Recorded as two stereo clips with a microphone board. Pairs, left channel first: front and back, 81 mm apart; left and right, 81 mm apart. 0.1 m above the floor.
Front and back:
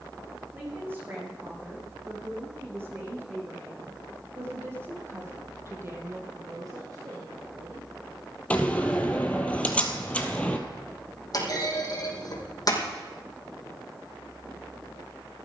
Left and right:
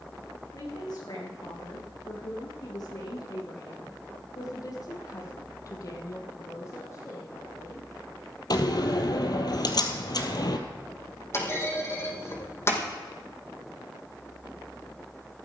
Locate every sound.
0.5 s a woman speaking: 120° left, 8 m; by 6.2 s 130° left, 3.5 m
6.3 s a woman speaking: 140° left, 4.5 m
8.5 s a door slam: 70° left, 1.8 m
11.3 s a clunk: 35° left, 4.5 m